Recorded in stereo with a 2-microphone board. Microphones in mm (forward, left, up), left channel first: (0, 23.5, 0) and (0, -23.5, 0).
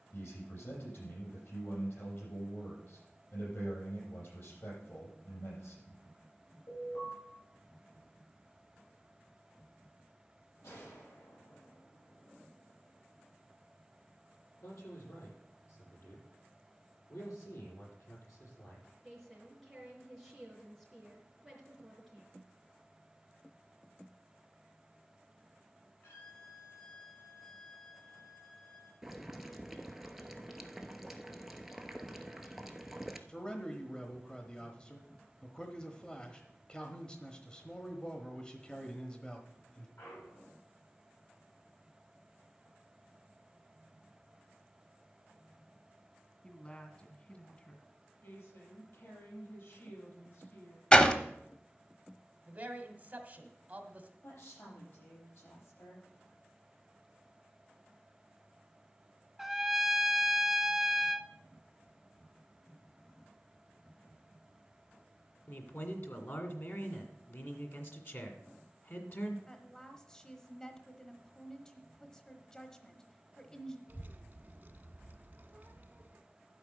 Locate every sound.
0.1 s a man speaking: 60° left (ahead or behind), 7 m
6.7 s an alarm: 55° left (ahead or behind), 6.5 m
10.6 s a gunshot: 70° left (ahead or behind), 7.5 m
14.6 s a man speaking: 75° left (ahead or behind), 7.5 m
19.0 s a woman speaking: 5° left (ahead or behind), 4 m
26.0 s a violin: 55° left (ahead or behind), 6 m
29.0 s boiling: 5° right (ahead or behind), 0.9 m
33.3 s a man speaking: 20° left (ahead or behind), 1.1 m
40.0 s a clunk: 70° left (ahead or behind), 7 m
46.4 s a woman speaking: 25° left (ahead or behind), 1.9 m
48.2 s a woman speaking: 55° left (ahead or behind), 6.5 m
50.9 s a door slam: 20° left (ahead or behind), 0.8 m
52.5 s a man speaking: 30° right (ahead or behind), 1.7 m
54.2 s a woman speaking: 60° left (ahead or behind), 8 m
59.4 s a trumpet: 5° right (ahead or behind), 0.5 m
65.5 s a man speaking: 50° left (ahead or behind), 2 m
69.5 s a woman speaking: 15° left (ahead or behind), 1.0 m
73.9 s a child speaking: 40° right (ahead or behind), 1.3 m